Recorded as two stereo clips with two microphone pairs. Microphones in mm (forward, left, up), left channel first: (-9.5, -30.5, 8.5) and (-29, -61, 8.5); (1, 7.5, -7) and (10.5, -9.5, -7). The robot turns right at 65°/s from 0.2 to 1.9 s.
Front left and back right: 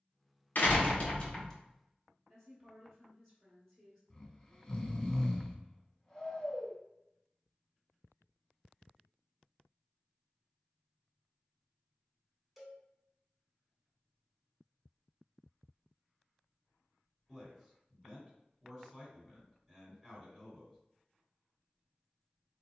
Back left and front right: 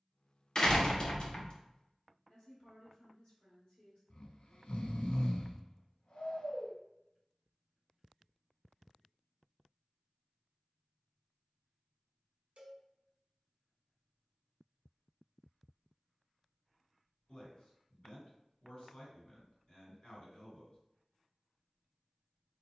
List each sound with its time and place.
0.6 s a door slam: 70° left, 0.7 m; by 1.5 s 135° left, 0.7 m
2.3 s a woman speaking: 145° left, 1.3 m
4.1 s snoring: 135° left, 0.5 m
12.6 s a cowbell: 35° right, 0.9 m
17.3 s a man speaking: 145° left, 1.9 m